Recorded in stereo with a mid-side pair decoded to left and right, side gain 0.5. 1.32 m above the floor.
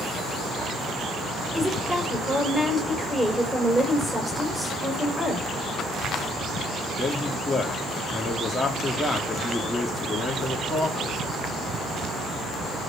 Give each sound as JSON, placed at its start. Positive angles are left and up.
{"t": 1.5, "sound": "a woman speaking", "azimuth_deg": 5, "distance_m": 5.5}
{"t": 7.0, "sound": "a man speaking", "azimuth_deg": 20, "distance_m": 2.5}